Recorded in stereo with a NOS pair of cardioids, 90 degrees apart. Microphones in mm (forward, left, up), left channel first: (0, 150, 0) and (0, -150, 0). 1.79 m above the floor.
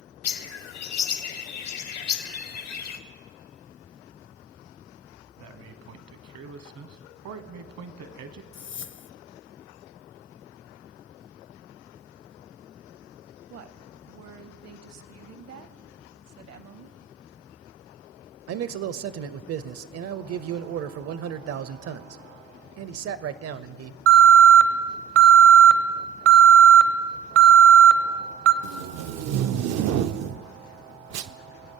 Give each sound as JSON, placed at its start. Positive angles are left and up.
{"t": 0.2, "sound": "a bird", "azimuth_deg": 65, "distance_m": 0.9}
{"t": 5.4, "sound": "a man speaking", "azimuth_deg": -65, "distance_m": 1.1}
{"t": 8.5, "sound": "a whoosh", "azimuth_deg": 45, "distance_m": 0.6}
{"t": 13.5, "sound": "a woman speaking", "azimuth_deg": -65, "distance_m": 0.9}
{"t": 18.5, "sound": "a man speaking", "azimuth_deg": -60, "distance_m": 0.7}
{"t": 24.1, "sound": "an alarm", "azimuth_deg": -70, "distance_m": 0.9}
{"t": 28.6, "sound": "tape being pulled", "azimuth_deg": -70, "distance_m": 0.5}